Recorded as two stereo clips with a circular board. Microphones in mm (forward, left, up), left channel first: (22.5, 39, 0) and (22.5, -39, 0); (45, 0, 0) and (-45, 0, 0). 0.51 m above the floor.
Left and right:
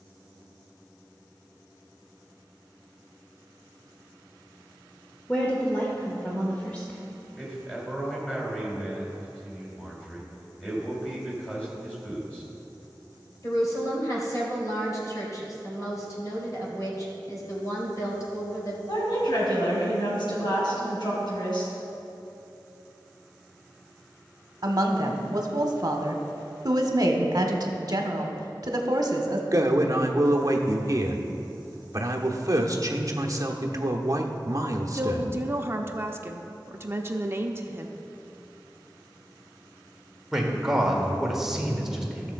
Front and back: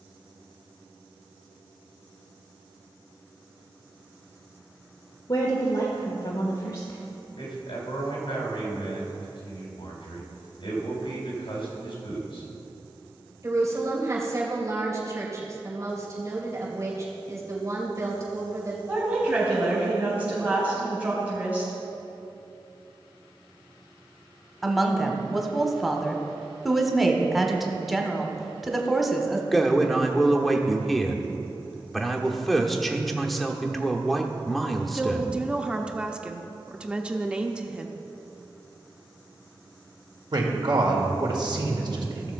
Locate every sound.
5.3 s a woman speaking: 25° left, 1.2 m
7.4 s a man speaking: 15° left, 3 m
13.4 s a woman speaking: 130° left, 2.5 m
18.9 s a woman speaking: 105° left, 4 m
24.6 s a woman speaking: 95° right, 1.1 m
29.5 s a man speaking: 90° right, 0.9 m
34.9 s a woman speaking: 110° right, 0.7 m
40.3 s a man speaking: 175° right, 1.7 m